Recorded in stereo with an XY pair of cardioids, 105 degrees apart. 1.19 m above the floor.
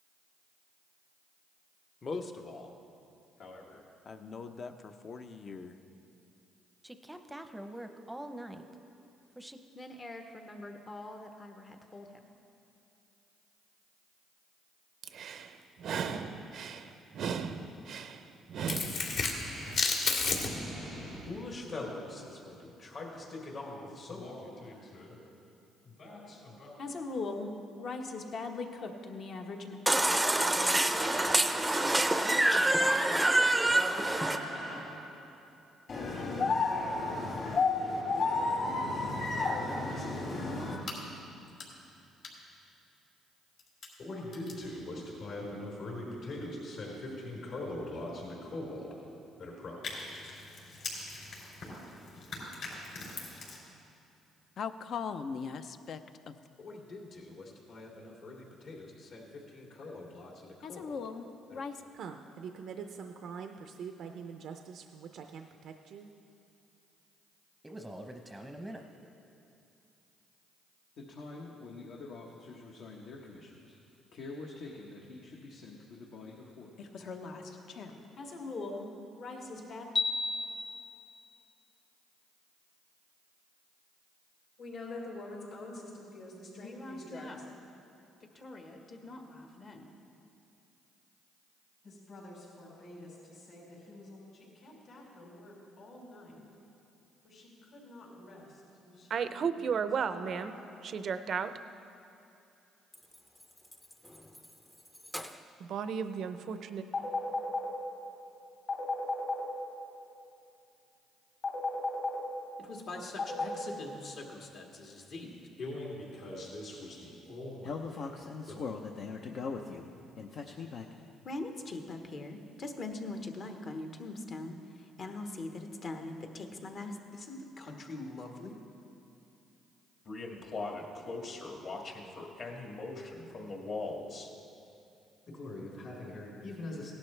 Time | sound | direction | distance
2.0 | a man speaking | 30° left | 0.8 m
4.0 | a man speaking | 40° left | 0.7 m
6.8 | a woman speaking | 5° right | 0.8 m
9.8 | a woman speaking | 25° left | 0.7 m
15.0 | breathing | 60° right | 0.6 m
18.7 | tearing paper | 65° left | 1.9 m
21.3 | a man speaking | 55° left | 2 m
24.1 | a man speaking | 60° left | 4.5 m
26.8 | a woman speaking | 55° left | 1.2 m
29.9 | a baby crying | 5° right | 0.6 m
35.9 | a scream | 50° left | 4.5 m
40.9 | a crack | 70° left | 3 m
44.0 | a man speaking | 55° left | 4.5 m
49.8 | tearing paper | 70° left | 5 m
54.6 | a woman speaking | 55° left | 0.5 m
56.6 | a man speaking | 65° left | 2.5 m
60.6 | a woman speaking | 65° left | 0.8 m
61.9 | a woman speaking | 65° right | 0.5 m
67.6 | a man speaking | 5° right | 0.8 m
71.0 | a man speaking | 65° left | 1.2 m
76.8 | a woman speaking | 65° left | 1.1 m
78.2 | a woman speaking | 65° left | 2.5 m
80.0 | a chime | 45° left | 0.8 m
84.6 | a woman speaking | 65° left | 4 m
86.6 | a woman speaking | 45° left | 1.3 m
91.8 | a woman speaking | 55° left | 3.5 m
94.3 | a woman speaking | 60° left | 4.5 m
99.1 | a woman speaking | 45° right | 0.5 m
102.9 | keys jangling | 10° left | 0.6 m
105.6 | a woman speaking | 65° right | 0.6 m
106.9 | a phone ringing | 45° left | 2 m
112.6 | a man speaking | 65° left | 2.0 m
115.6 | a man speaking | 70° left | 2.5 m
117.6 | a man speaking | 65° left | 0.7 m
121.2 | a woman speaking | 45° left | 1.2 m
127.1 | a man speaking | 55° left | 1.6 m
130.1 | a man speaking | 50° left | 2.0 m
135.3 | a man speaking | 55° left | 4.5 m